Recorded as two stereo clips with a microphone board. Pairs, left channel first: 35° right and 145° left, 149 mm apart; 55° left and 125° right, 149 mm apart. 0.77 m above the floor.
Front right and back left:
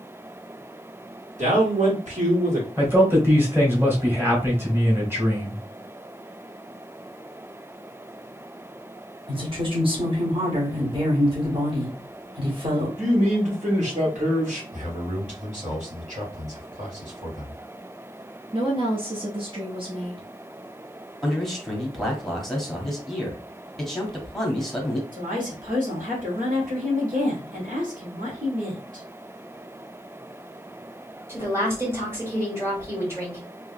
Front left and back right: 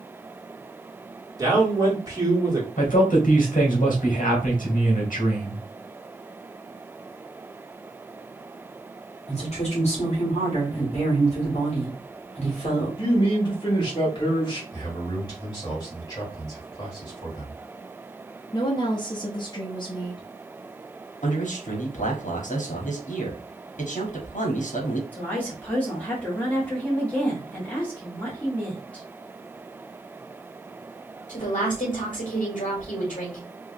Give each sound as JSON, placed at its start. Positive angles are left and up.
{"t": 1.4, "sound": "a man speaking", "azimuth_deg": 175, "distance_m": 1.8}
{"t": 2.8, "sound": "a man speaking", "azimuth_deg": 70, "distance_m": 2.0}
{"t": 9.3, "sound": "a woman speaking", "azimuth_deg": 95, "distance_m": 2.0}
{"t": 13.0, "sound": "a man speaking", "azimuth_deg": 110, "distance_m": 2.0}
{"t": 14.7, "sound": "a man speaking", "azimuth_deg": 115, "distance_m": 2.5}
{"t": 18.5, "sound": "a woman speaking", "azimuth_deg": 105, "distance_m": 0.9}
{"t": 21.2, "sound": "a man speaking", "azimuth_deg": 55, "distance_m": 1.4}
{"t": 25.1, "sound": "a woman speaking", "azimuth_deg": 135, "distance_m": 1.8}
{"t": 31.3, "sound": "a woman speaking", "azimuth_deg": 75, "distance_m": 2.0}